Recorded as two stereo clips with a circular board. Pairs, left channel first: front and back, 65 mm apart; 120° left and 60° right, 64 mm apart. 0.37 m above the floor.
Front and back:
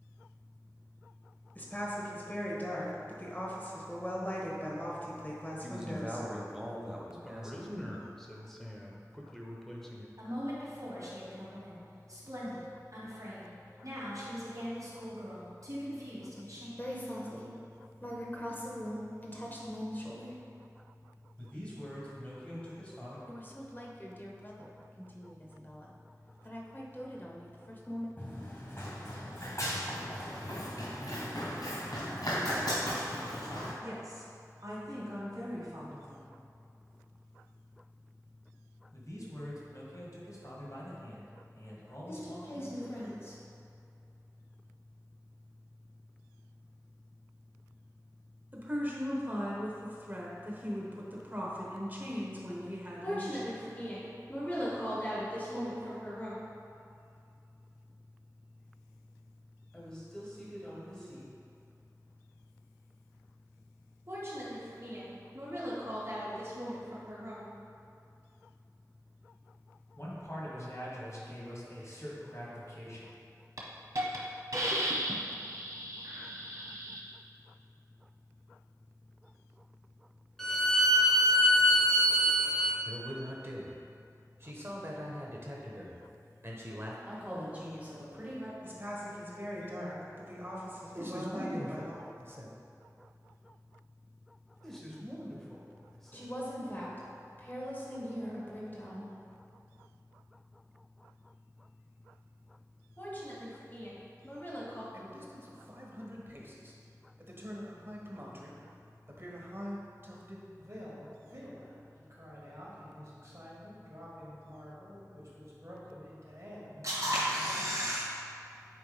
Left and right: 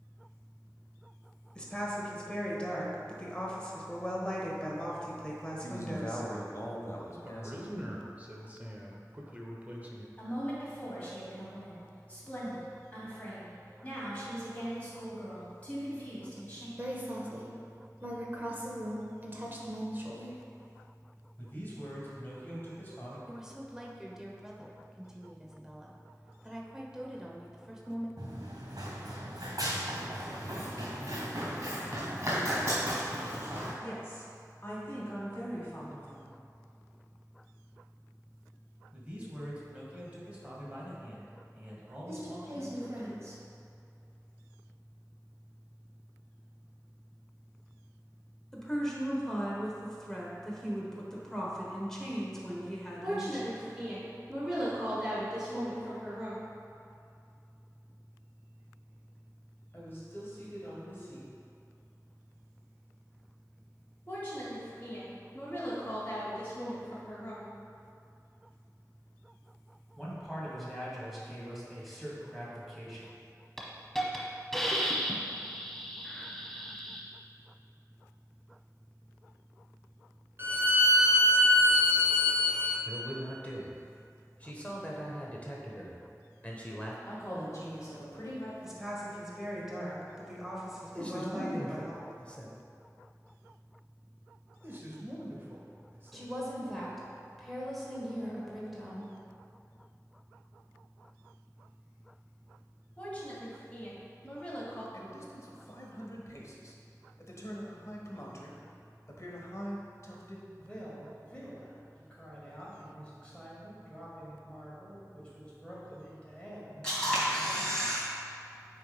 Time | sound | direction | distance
1.6 | a woman speaking | 50° left | 1.3 m
5.6 | a man speaking | 100° left | 1.2 m
7.2 | a man speaking | 80° right | 0.9 m
10.2 | a woman speaking | 175° right | 2.5 m
16.8 | a woman speaking | 30° right | 1.2 m
21.4 | a man speaking | 65° left | 2 m
23.3 | a woman speaking | 15° left | 0.9 m
28.2 | running footsteps | 65° right | 1.6 m
33.8 | a woman speaking | 175° left | 2.5 m
38.9 | a man speaking | 5° left | 1.8 m
42.0 | a woman speaking | 35° right | 2 m
48.5 | a woman speaking | 165° right | 1.3 m
53.0 | a woman speaking | 5° left | 1.4 m
59.7 | a woman speaking | 75° left | 1.9 m
64.1 | a woman speaking | 170° left | 1.6 m
70.0 | a man speaking | 30° left | 2 m
73.6 | a hiss | 155° right | 1.0 m
80.4 | a violin | 85° right | 1.2 m
82.8 | a man speaking | 175° left | 1.1 m
87.1 | a woman speaking | 120° left | 1.7 m
88.6 | a woman speaking | 140° right | 1.6 m
90.9 | a man speaking | straight behind | 1.0 m
94.6 | a man speaking | 85° right | 1.4 m
96.1 | a woman speaking | 30° left | 1.7 m
103.0 | a woman speaking | 55° left | 1.8 m
104.9 | a man speaking | 140° left | 1.3 m
110.6 | a man speaking | 170° right | 2 m
116.8 | a camera shutter | 160° right | 2.5 m